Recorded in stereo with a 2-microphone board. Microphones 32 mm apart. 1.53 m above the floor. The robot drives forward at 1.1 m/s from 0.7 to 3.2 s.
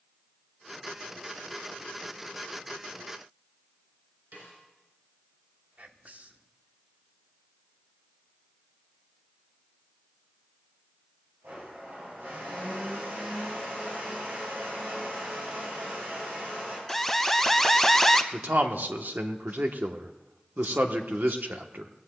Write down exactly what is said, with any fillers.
X. The Thomases, in particular, the subject of this chapter,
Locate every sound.
4.3 s a snare drum: 65° right (ahead or behind), 8.5 m
5.8 s whispering: 55° right (ahead or behind), 1.1 m
11.4 s a blender: 65° right (ahead or behind), 6.5 m
16.9 s an alarm: 10° left (ahead or behind), 0.6 m
18.3 s a man speaking: 75° right (ahead or behind), 1.1 m